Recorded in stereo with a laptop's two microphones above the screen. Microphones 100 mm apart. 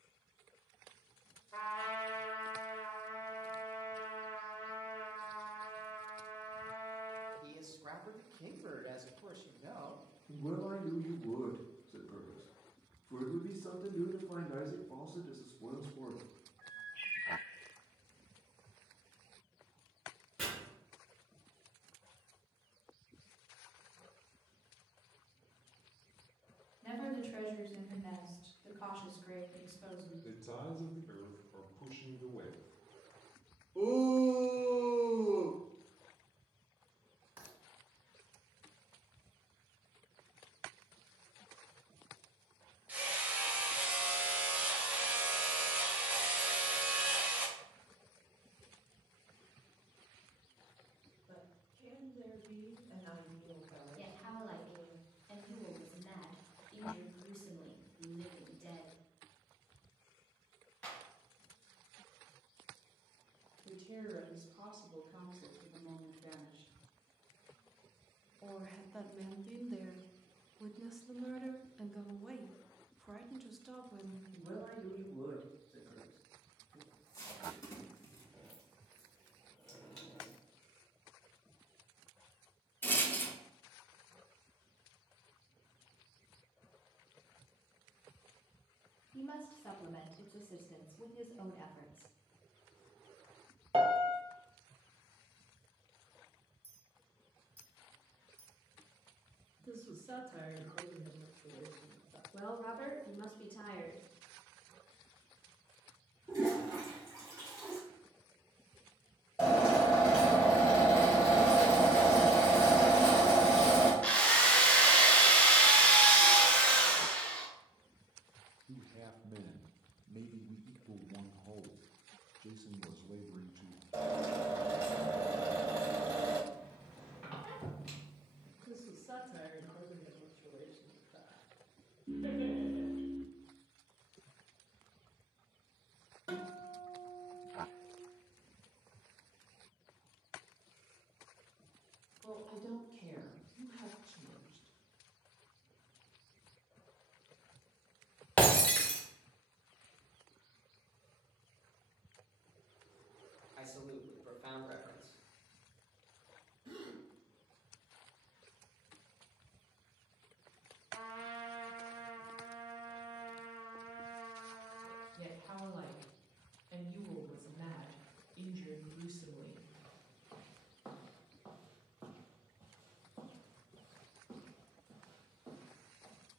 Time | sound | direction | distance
1.5 | a trumpet | 25° left (ahead or behind) | 0.7 m
7.4 | a man speaking | 40° right (ahead or behind) | 0.6 m
10.3 | a man speaking | 35° left (ahead or behind) | 1.2 m
16.6 | a bird | 15° right (ahead or behind) | 2 m
20.4 | chopping | centre (ahead or behind) | 2 m
26.8 | a woman speaking | centre (ahead or behind) | 1.8 m
30.2 | a man speaking | 30° left (ahead or behind) | 0.7 m
33.8 | a shout | 25° right (ahead or behind) | 1.5 m
37.4 | writing | 20° right (ahead or behind) | 1.8 m
42.9 | hammering | 15° right (ahead or behind) | 0.6 m
51.3 | a woman speaking | 55° right (ahead or behind) | 1.9 m
54.0 | a woman speaking | 5° left (ahead or behind) | 2 m
60.8 | a clap | 15° left (ahead or behind) | 1.2 m
63.6 | a woman speaking | 50° right (ahead or behind) | 1.1 m
68.4 | a woman speaking | centre (ahead or behind) | 0.6 m
74.3 | a man speaking | 10° right (ahead or behind) | 2 m
76.9 | tape being pulled | 35° left (ahead or behind) | 1.3 m
78.3 | dripping | 5° left (ahead or behind) | 1.5 m
82.8 | a rattle | 20° left (ahead or behind) | 0.5 m
89.1 | a woman speaking | 15° left (ahead or behind) | 0.6 m
93.7 | a piano | 65° right (ahead or behind) | 0.7 m
96.6 | a clink | 20° left (ahead or behind) | 1.2 m
99.6 | a woman speaking | 20° right (ahead or behind) | 1.3 m
102.3 | a woman speaking | 15° left (ahead or behind) | 0.7 m
106.3 | a toilet flushing | 40° right (ahead or behind) | 1.8 m
109.4 | a drill | 10° right (ahead or behind) | 1.5 m
114.0 | a drill | 15° left (ahead or behind) | 0.8 m
118.7 | a man speaking | 40° right (ahead or behind) | 0.5 m
123.9 | a drill | 30° right (ahead or behind) | 1.7 m
126.5 | a squeak | 5° right (ahead or behind) | 2 m
128.6 | a woman speaking | 30° right (ahead or behind) | 0.7 m
132.1 | laughter | 65° right (ahead or behind) | 1.2 m
136.3 | a guitar | 40° right (ahead or behind) | 1.6 m
142.2 | a woman speaking | 10° right (ahead or behind) | 1.4 m
148.4 | breaking glass | 15° left (ahead or behind) | 0.7 m
153.6 | a man speaking | 80° right | 1.4 m
156.7 | a gasp | 50° right (ahead or behind) | 1.1 m
160.9 | a trumpet | 35° right (ahead or behind) | 1.8 m
165.2 | a woman speaking | 40° right (ahead or behind) | 1.1 m
169.7 | footsteps | centre (ahead or behind) | 1.7 m